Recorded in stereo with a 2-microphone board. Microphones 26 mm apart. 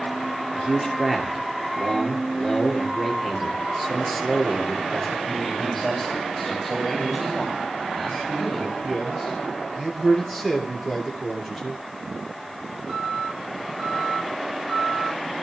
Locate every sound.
0.5 s a man speaking: 10° right (ahead or behind), 2.5 m
5.3 s a man speaking: centre (ahead or behind), 8.5 m
8.8 s a man speaking: 5° right (ahead or behind), 2.5 m